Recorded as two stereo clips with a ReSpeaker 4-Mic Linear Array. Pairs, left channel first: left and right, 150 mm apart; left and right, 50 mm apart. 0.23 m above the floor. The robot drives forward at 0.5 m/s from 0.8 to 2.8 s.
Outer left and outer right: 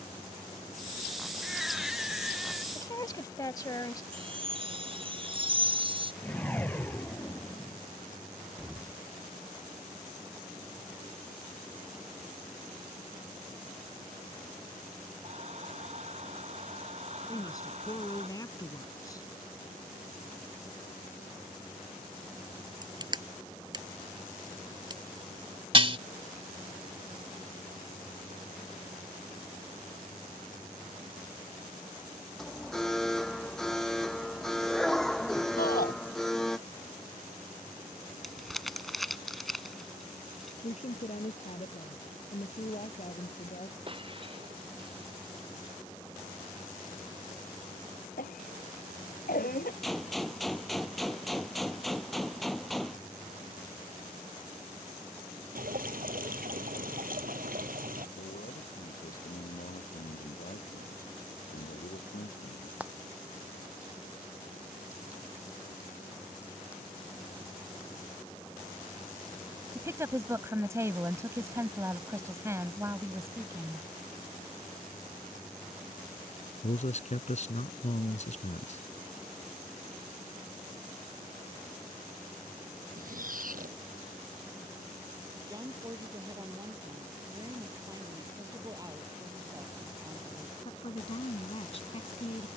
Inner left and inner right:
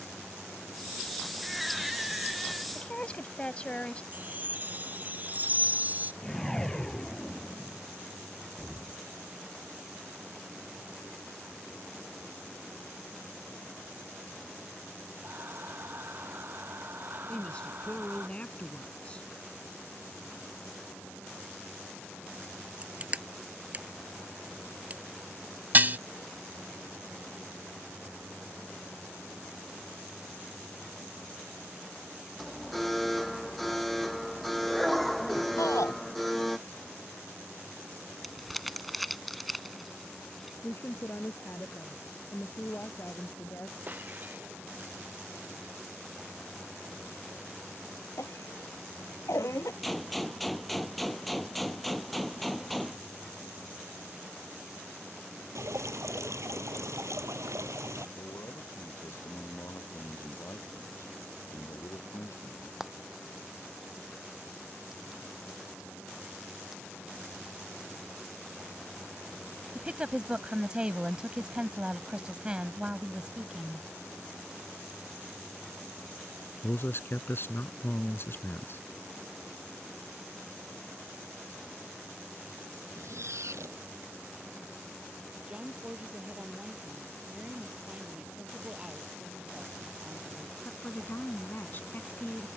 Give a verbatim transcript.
Acho que Thatcher. We must have quarreled afterwards. Winston put on his hat at once, and the three walked out into the dark. There were other scientists among monoclonies and biclonies in the little community. He picked up his book from the table and took his pencil out of Crystal's hand while we were speaking. Moses kept us not long in suspense. If John forges ahead on one count, Mary must find an acceptable outlet for herself on some other. But for the dying wretch, that speed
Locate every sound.
1.4 s a baby crying: 5° right (ahead or behind)
2.8 s a woman speaking: 25° left (ahead or behind)
4.1 s a chime: 35° right (ahead or behind)
6.2 s a whoosh: 10° left (ahead or behind)
8.6 s an explosion: 5° right (ahead or behind)
15.2 s breathing: 50° right (ahead or behind)
17.3 s a woman speaking: 25° left (ahead or behind)
22.8 s crushing: 30° right (ahead or behind)
25.7 s dishes clattering: 40° right (ahead or behind)
32.4 s an alarm: 5° left (ahead or behind)
35.6 s a shout: 80° left
38.2 s crumpling: centre (ahead or behind)
40.6 s a woman speaking: 50° left (ahead or behind)
43.9 s breaking glass: 35° right (ahead or behind)
48.2 s a cough: 80° left
49.8 s a gunshot: centre (ahead or behind)
55.5 s dripping: 70° right (ahead or behind)
58.2 s a man speaking: 75° left (ahead or behind)
62.8 s frying: 10° right (ahead or behind)
69.8 s a woman speaking: 20° right (ahead or behind)
76.6 s a man speaking: 50° left (ahead or behind)
83.0 s a squeak: 65° right (ahead or behind)
85.3 s a woman speaking: 25° right (ahead or behind)
90.7 s a woman speaking: 40° left (ahead or behind)